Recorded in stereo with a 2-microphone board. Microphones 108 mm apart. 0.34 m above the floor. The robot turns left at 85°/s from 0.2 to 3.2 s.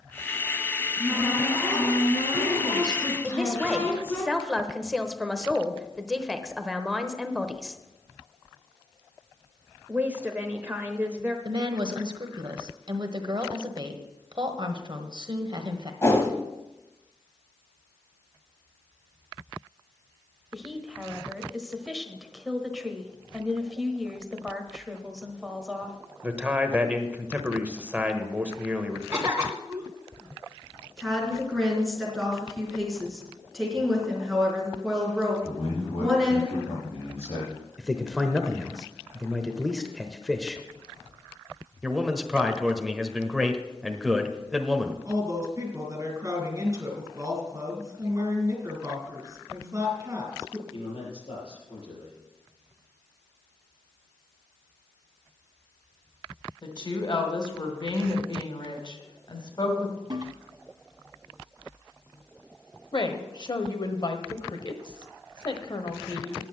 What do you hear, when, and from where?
0.8 s a cupboard door: 135° right, 3.5 m; by 4.2 s 20° left, 3.5 m
3.2 s a man speaking: 5° right (ahead or behind), 0.9 m
9.9 s a woman speaking: 15° right (ahead or behind), 0.9 m
11.4 s a woman speaking: 45° right (ahead or behind), 1.3 m
16.0 s a whoosh: 25° left (ahead or behind), 2 m
20.5 s a woman speaking: 5° right (ahead or behind), 1.5 m
26.2 s a man speaking: 15° right (ahead or behind), 1.1 m
29.1 s a cough: 25° right (ahead or behind), 1.1 m
31.0 s a woman speaking: centre (ahead or behind), 4 m
35.4 s a man speaking: 75° left (ahead or behind), 6.5 m
37.8 s a man speaking: centre (ahead or behind), 1.0 m
41.8 s a man speaking: 5° right (ahead or behind), 1.1 m
45.0 s a woman speaking: 30° right (ahead or behind), 4 m
50.7 s a man speaking: 60° left (ahead or behind), 6 m
56.6 s a woman speaking: 45° left (ahead or behind), 2.5 m
60.1 s a toilet flushing: 40° right (ahead or behind), 0.7 m
62.9 s a woman speaking: 45° left (ahead or behind), 1.2 m